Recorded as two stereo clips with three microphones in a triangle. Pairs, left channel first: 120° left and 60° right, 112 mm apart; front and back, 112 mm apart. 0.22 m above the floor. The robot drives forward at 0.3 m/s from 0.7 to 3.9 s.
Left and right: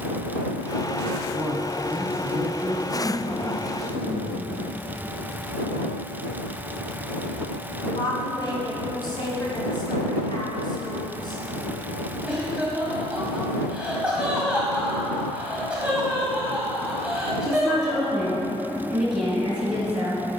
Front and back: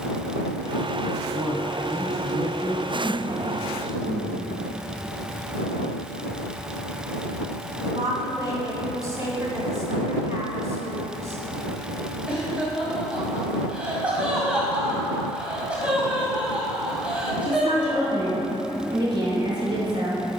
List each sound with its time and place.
1.3 s a man speaking: 125° right, 1.2 m; by 4.8 s 150° right, 1.7 m
7.8 s a woman speaking: 135° left, 1.7 m
12.3 s laughter: 120° right, 1.6 m
17.4 s a woman speaking: 145° right, 3 m